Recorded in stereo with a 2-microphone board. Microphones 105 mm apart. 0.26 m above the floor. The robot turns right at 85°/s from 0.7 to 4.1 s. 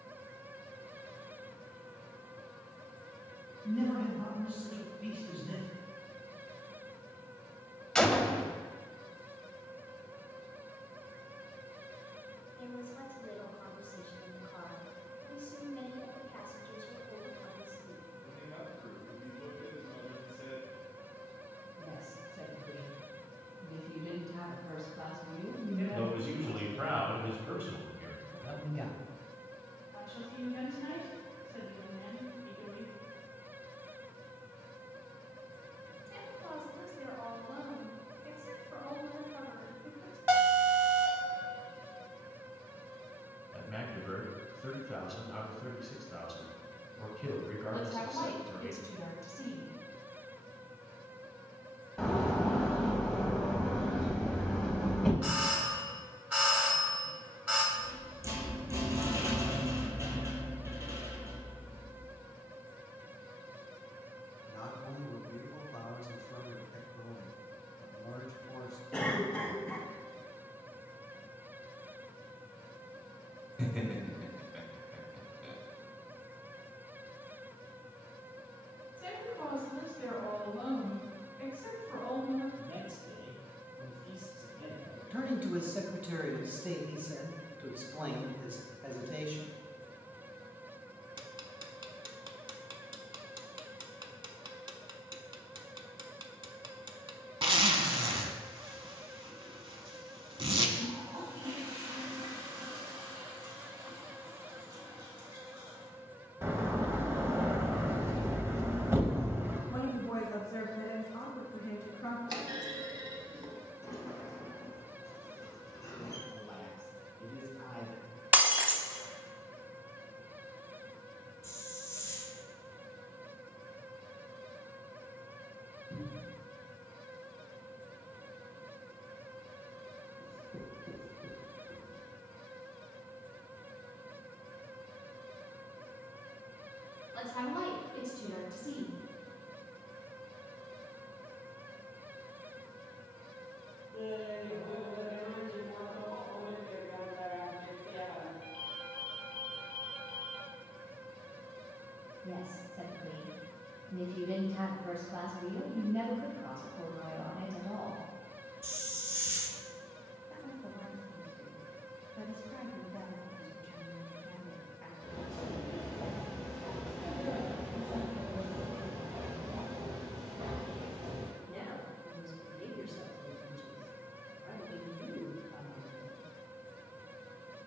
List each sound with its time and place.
3.6 s a man speaking: 155° left, 2.5 m; by 5.6 s 165° right, 2.5 m
8.0 s a gunshot: 5° left (ahead or behind), 0.7 m
12.6 s a woman speaking: 15° left (ahead or behind), 1.2 m
18.2 s a man speaking: 15° left (ahead or behind), 1.4 m
21.8 s a woman speaking: 40° right (ahead or behind), 2.5 m
25.8 s a man speaking: 20° right (ahead or behind), 1.3 m
28.3 s a man speaking: 15° left (ahead or behind), 1.6 m
29.9 s a woman speaking: 40° left (ahead or behind), 1.5 m
36.1 s a woman speaking: 25° right (ahead or behind), 1.4 m
40.3 s an alarm: 20° right (ahead or behind), 1.1 m
43.5 s a man speaking: centre (ahead or behind), 1.6 m
47.7 s a woman speaking: 30° left (ahead or behind), 1.5 m
52.0 s a door slam: 5° left (ahead or behind), 1.3 m
55.2 s a doorbell: 15° right (ahead or behind), 1.5 m
57.7 s a rattle: 30° right (ahead or behind), 1.1 m
64.5 s a man speaking: 40° left (ahead or behind), 1.6 m
68.9 s a cough: 10° left (ahead or behind), 1.9 m
73.6 s laughter: 10° right (ahead or behind), 1.1 m
79.0 s a woman speaking: 15° right (ahead or behind), 2.5 m
82.6 s a man speaking: 50° right (ahead or behind), 1.9 m
85.1 s a man speaking: 15° right (ahead or behind), 1.1 m
91.2 s ticking: 50° right (ahead or behind), 0.6 m
97.4 s a zipper: 55° right (ahead or behind), 0.6 m
100.8 s a toilet flushing: 50° right (ahead or behind), 2.5 m
106.4 s a door slam: 25° right (ahead or behind), 0.8 m
109.7 s a woman speaking: 30° left (ahead or behind), 3 m
112.3 s a clunk: 45° right (ahead or behind), 0.9 m
113.8 s a sliding door: 30° left (ahead or behind), 1.6 m
116.3 s a man speaking: 10° left (ahead or behind), 1.3 m
118.3 s breaking glass: 15° right (ahead or behind), 0.6 m
121.4 s a hiss: 25° left (ahead or behind), 0.9 m
125.9 s a cupboard door: 50° right (ahead or behind), 2.0 m
130.2 s writing: 30° right (ahead or behind), 1.7 m
137.1 s a woman speaking: 40° left (ahead or behind), 3 m
143.9 s laughter: 55° left (ahead or behind), 2.5 m
148.4 s a ringtone: 65° left (ahead or behind), 1.9 m
152.2 s a woman speaking: 20° right (ahead or behind), 1.4 m
158.6 s a hiss: 25° right (ahead or behind), 0.6 m
160.3 s a woman speaking: 20° left (ahead or behind), 1.6 m
165.0 s footsteps: 40° left (ahead or behind), 2 m; by 171.3 s 55° right (ahead or behind), 3 m
171.4 s a woman speaking: centre (ahead or behind), 2.5 m